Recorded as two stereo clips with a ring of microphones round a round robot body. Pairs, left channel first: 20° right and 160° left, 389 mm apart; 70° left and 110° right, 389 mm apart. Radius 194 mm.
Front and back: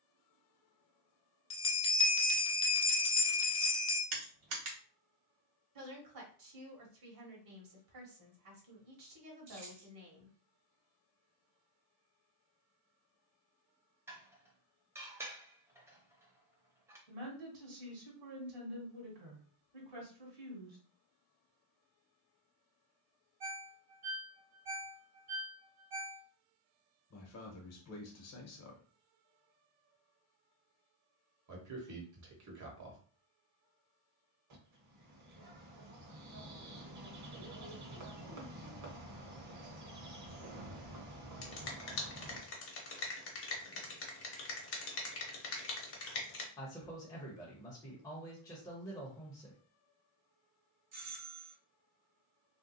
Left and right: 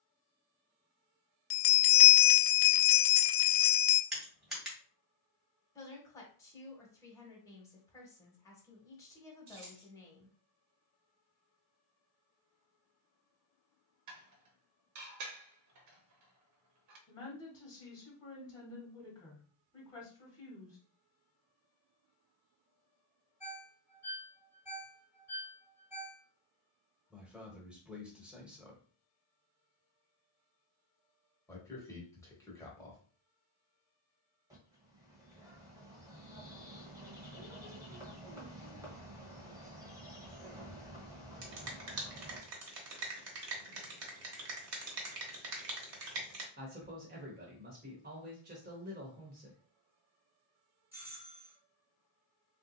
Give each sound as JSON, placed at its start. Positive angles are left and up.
{"t": 1.5, "sound": "a bell", "azimuth_deg": 55, "distance_m": 0.6}
{"t": 4.1, "sound": "crushing", "azimuth_deg": 160, "distance_m": 1.9}
{"t": 5.8, "sound": "a woman speaking", "azimuth_deg": 145, "distance_m": 1.3}
{"t": 9.5, "sound": "keys jangling", "azimuth_deg": -155, "distance_m": 1.9}
{"t": 14.1, "sound": "dishes clattering", "azimuth_deg": -120, "distance_m": 0.7}
{"t": 17.1, "sound": "a woman speaking", "azimuth_deg": 145, "distance_m": 1.6}
{"t": 23.4, "sound": "a ringtone", "azimuth_deg": 165, "distance_m": 1.5}
{"t": 27.1, "sound": "a man speaking", "azimuth_deg": -25, "distance_m": 1.0}
{"t": 31.5, "sound": "a man speaking", "azimuth_deg": 145, "distance_m": 1.2}
{"t": 34.5, "sound": "a bird", "azimuth_deg": 170, "distance_m": 1.1}
{"t": 41.4, "sound": "a finger snap", "azimuth_deg": -70, "distance_m": 1.0}
{"t": 46.6, "sound": "a man speaking", "azimuth_deg": -90, "distance_m": 0.9}
{"t": 50.9, "sound": "a doorbell", "azimuth_deg": 170, "distance_m": 1.8}